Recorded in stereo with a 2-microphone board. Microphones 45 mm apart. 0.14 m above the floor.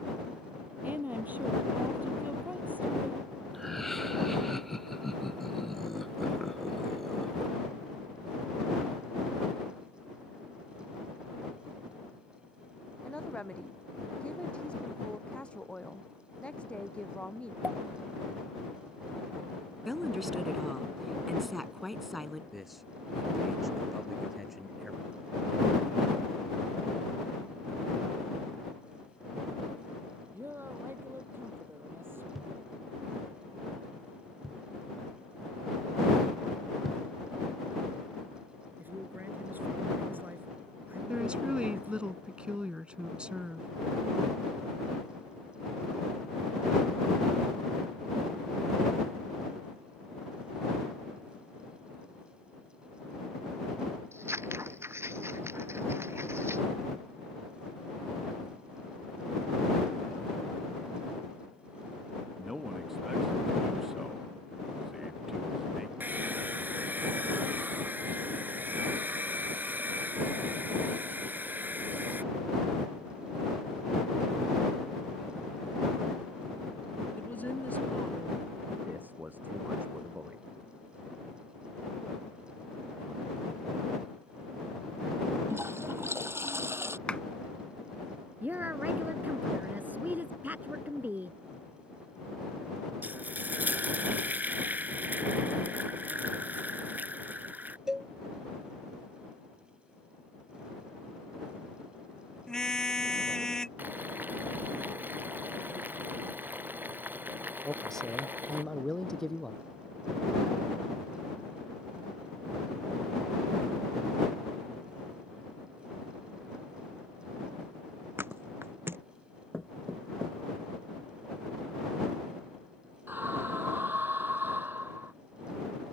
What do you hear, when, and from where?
0.8 s a woman speaking: 40° right (ahead or behind)
3.5 s laughter: 5° left (ahead or behind)
13.0 s a woman speaking: 25° left (ahead or behind)
17.6 s a pop: 45° right (ahead or behind)
19.9 s a woman speaking: 5° right (ahead or behind)
22.5 s a man speaking: 5° right (ahead or behind)
30.3 s a woman speaking: 60° right (ahead or behind)
32.4 s a thud: centre (ahead or behind)
38.8 s a man speaking: 50° right (ahead or behind)
41.1 s a woman speaking: 25° right (ahead or behind)
54.1 s scissors: 75° right (ahead or behind)
62.4 s a man speaking: 10° right (ahead or behind)
66.0 s a hair dryer: 45° right (ahead or behind)
77.2 s a woman speaking: 40° left (ahead or behind)
78.8 s a man speaking: 45° right (ahead or behind)
85.5 s a toilet flushing: 70° right (ahead or behind)
87.1 s a clap: 25° left (ahead or behind)
88.4 s a woman speaking: 45° right (ahead or behind)
93.0 s frying: 40° right (ahead or behind)
97.9 s a cowbell: 15° right (ahead or behind)
102.5 s a car horn: 15° left (ahead or behind)
103.8 s boiling: 45° right (ahead or behind)
107.6 s a man speaking: 10° left (ahead or behind)
118.2 s a thud: 60° right (ahead or behind)
119.5 s knocking: 15° left (ahead or behind)
123.1 s a scream: 50° right (ahead or behind)